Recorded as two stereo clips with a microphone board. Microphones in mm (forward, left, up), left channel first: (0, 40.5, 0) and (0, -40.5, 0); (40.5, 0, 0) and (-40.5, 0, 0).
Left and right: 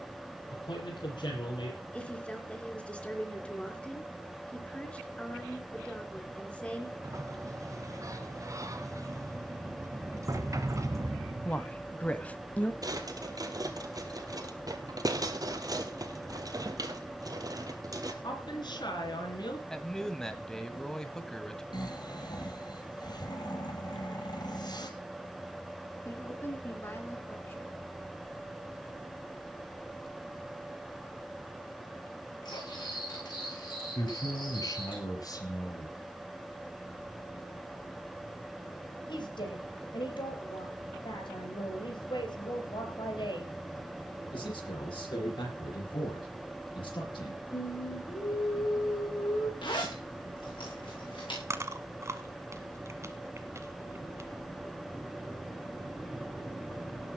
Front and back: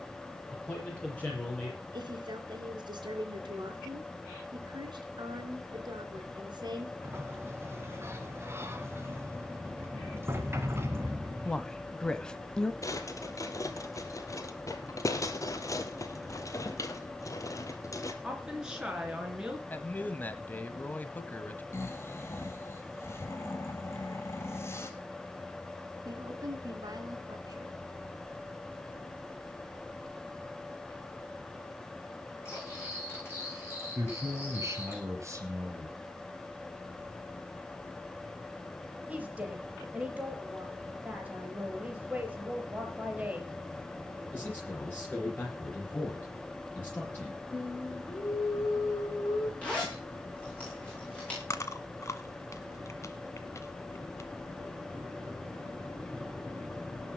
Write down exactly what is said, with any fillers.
Appointments of general nature. If you felt that he was disturbing your belonging, you punch on the document and say, why, Griff? Nope. Often shy, are you? At noon that day, Roy Hooker returned. An open and violent rupture. To fill a shower of snow. He's dead, and he don't walk. That I know. His graves won't walk by day. The six girls scurried backward and forward. I stopped him.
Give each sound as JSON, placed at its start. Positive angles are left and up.
{"t": 0.5, "sound": "a man speaking", "azimuth_deg": 75, "distance_m": 5.0}
{"t": 1.9, "sound": "a woman speaking", "azimuth_deg": 165, "distance_m": 3.0}
{"t": 7.0, "sound": "a sliding door", "azimuth_deg": -125, "distance_m": 1.7}
{"t": 11.4, "sound": "a woman speaking", "azimuth_deg": 60, "distance_m": 0.9}
{"t": 12.8, "sound": "a drawer", "azimuth_deg": -50, "distance_m": 1.5}
{"t": 18.2, "sound": "a woman speaking", "azimuth_deg": 100, "distance_m": 3.5}
{"t": 19.7, "sound": "a man speaking", "azimuth_deg": 20, "distance_m": 1.3}
{"t": 21.7, "sound": "snoring", "azimuth_deg": 60, "distance_m": 1.8}
{"t": 26.1, "sound": "a woman speaking", "azimuth_deg": 150, "distance_m": 2.5}
{"t": 32.5, "sound": "cutlery clinking", "azimuth_deg": 60, "distance_m": 9.5}
{"t": 34.0, "sound": "a man speaking", "azimuth_deg": 130, "distance_m": 3.5}
{"t": 39.1, "sound": "a woman speaking", "azimuth_deg": 105, "distance_m": 4.5}
{"t": 44.3, "sound": "a man speaking", "azimuth_deg": 70, "distance_m": 8.5}
{"t": 47.5, "sound": "singing", "azimuth_deg": 45, "distance_m": 7.0}
{"t": 49.6, "sound": "a zipper", "azimuth_deg": 75, "distance_m": 8.0}
{"t": 51.5, "sound": "chewing", "azimuth_deg": -45, "distance_m": 1.3}